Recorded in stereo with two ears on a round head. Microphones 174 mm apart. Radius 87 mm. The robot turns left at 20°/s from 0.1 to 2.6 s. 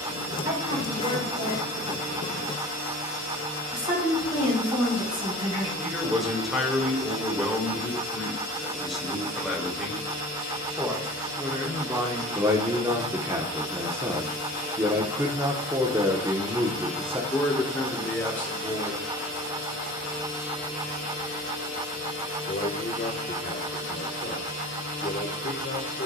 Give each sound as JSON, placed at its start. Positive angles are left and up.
{"t": 0.5, "sound": "a woman speaking", "side_deg": -60, "distance_m": 2.0}
{"t": 3.7, "sound": "a woman speaking", "side_deg": -30, "distance_m": 3.0}
{"t": 5.8, "sound": "a man speaking", "side_deg": 0, "distance_m": 1.5}
{"t": 10.8, "sound": "a man speaking", "side_deg": -10, "distance_m": 1.0}
{"t": 12.3, "sound": "a man speaking", "side_deg": -15, "distance_m": 0.7}
{"t": 17.3, "sound": "a man speaking", "side_deg": 10, "distance_m": 1.1}
{"t": 22.5, "sound": "a man speaking", "side_deg": 40, "distance_m": 1.0}